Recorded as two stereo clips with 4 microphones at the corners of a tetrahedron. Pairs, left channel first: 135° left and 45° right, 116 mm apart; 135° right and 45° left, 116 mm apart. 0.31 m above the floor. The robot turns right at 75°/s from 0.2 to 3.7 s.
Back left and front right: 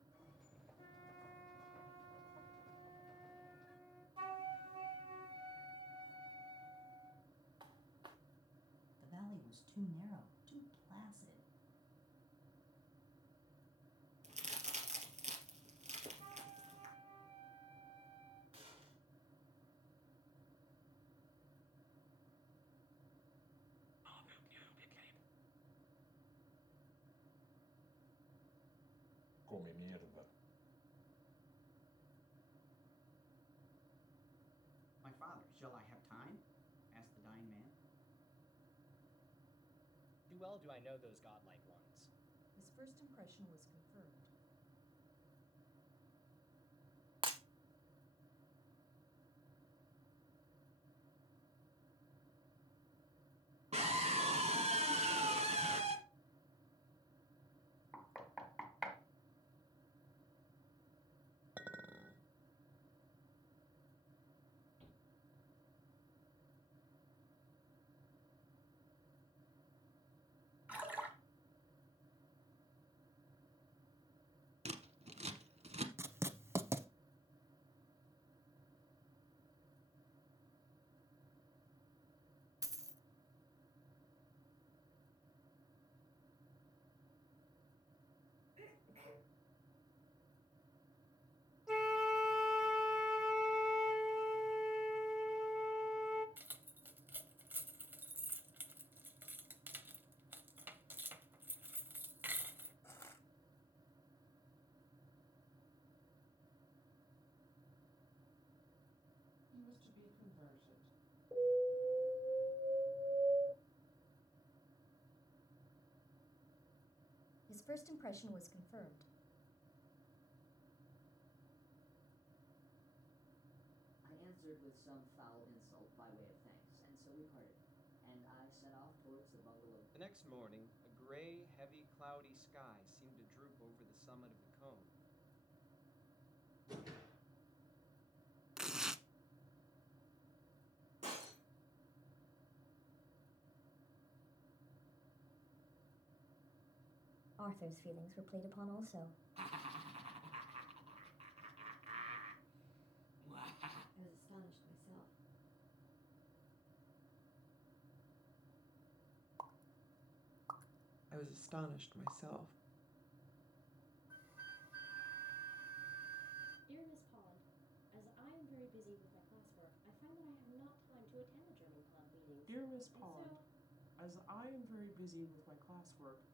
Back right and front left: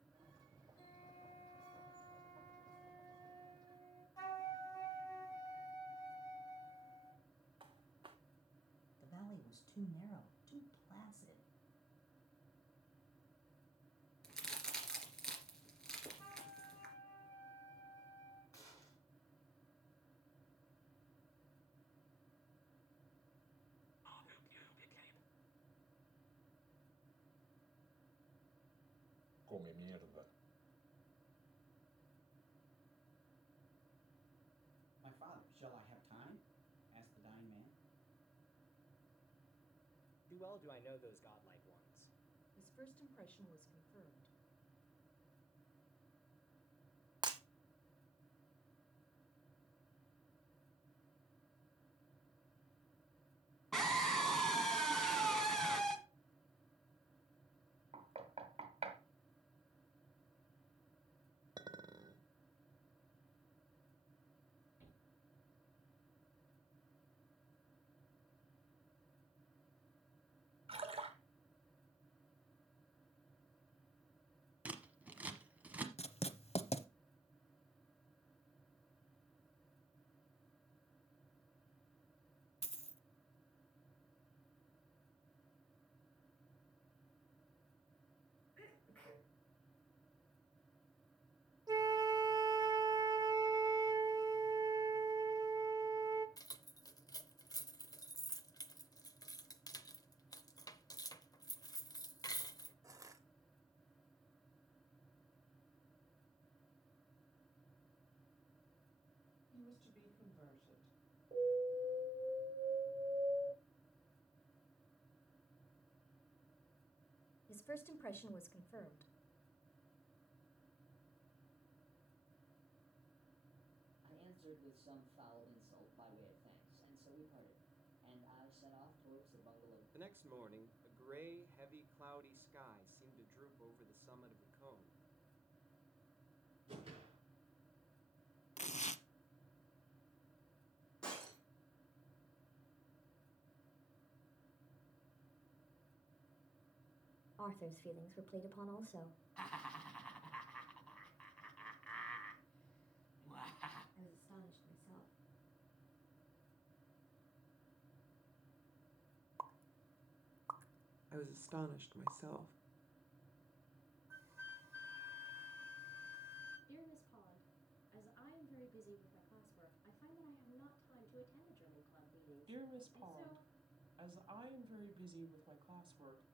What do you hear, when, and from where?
0.8 s a flute: 160° left, 2.5 m; by 4.1 s 25° left, 2.5 m
4.2 s a flute: 80° right, 2.5 m
7.6 s footsteps: straight ahead, 1.2 m
9.0 s a man speaking: 85° right, 1.8 m
14.2 s a crack: 50° right, 2.5 m
16.2 s a flute: 60° right, 2.5 m
18.5 s a gunshot: 75° right, 4 m
24.1 s whispering: 95° right, 1.2 m
29.5 s a man speaking: 5° left, 1.4 m
35.0 s a man speaking: 35° left, 2 m
40.3 s a man speaking: 130° right, 0.9 m
42.6 s a woman speaking: 70° right, 1.6 m
47.2 s breaking glass: 5° right, 1.0 m
53.7 s a scream: 50° right, 2.5 m
57.9 s knocking: 45° left, 1.6 m
61.6 s a clink: 20° left, 0.7 m
64.8 s a shout: 25° right, 7 m
70.7 s a splash: 30° left, 2.5 m
74.7 s scissors: 30° right, 1.2 m
76.0 s writing: 110° right, 0.7 m
82.6 s a dropped coin: 105° right, 0.7 m
88.6 s a sneeze: 55° right, 5.5 m
91.7 s a flute: 40° left, 1.1 m
96.4 s keys jangling: 105° right, 0.7 m
102.8 s crushing: 85° left, 1.1 m
109.5 s a woman speaking: 45° right, 2 m
111.3 s an alarm: 15° left, 5 m
117.5 s a woman speaking: 170° left, 1.4 m
124.0 s a man speaking: 15° left, 2 m
129.9 s a man speaking: 20° left, 0.9 m
136.7 s a whoosh: 5° left, 5 m
138.6 s tearing paper: 130° right, 0.5 m
141.0 s breaking glass: 55° right, 4.5 m
147.4 s a woman speaking: 80° right, 1.4 m
149.4 s laughter: 55° right, 2.5 m
153.9 s a woman speaking: 60° right, 3.5 m
159.4 s a pop: 15° right, 0.5 m
161.1 s a woman speaking: 20° left, 0.9 m
164.1 s a flute: 10° left, 1.6 m
166.7 s a woman speaking: 70° right, 5 m
172.5 s a woman speaking: 5° left, 2.5 m